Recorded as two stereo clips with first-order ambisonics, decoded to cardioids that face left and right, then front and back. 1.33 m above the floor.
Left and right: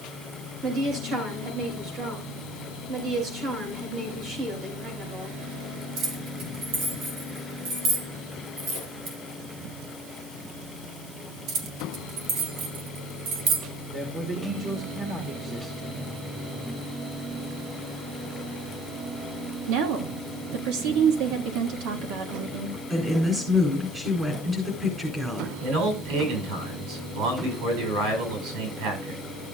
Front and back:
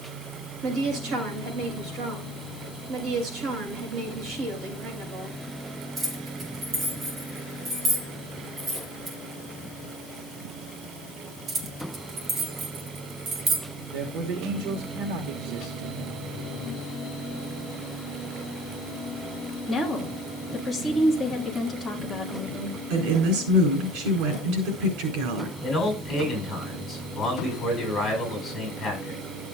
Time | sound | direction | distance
0.6 | a woman speaking | 130° right | 6 m
6.0 | keys jangling | 110° right | 4.5 m
11.5 | keys jangling | 120° right | 1.4 m
13.9 | a man speaking | 155° right | 2 m
19.7 | a woman speaking | 80° right | 2 m
22.9 | a woman speaking | 165° right | 4.5 m
25.6 | a man speaking | 70° right | 8.5 m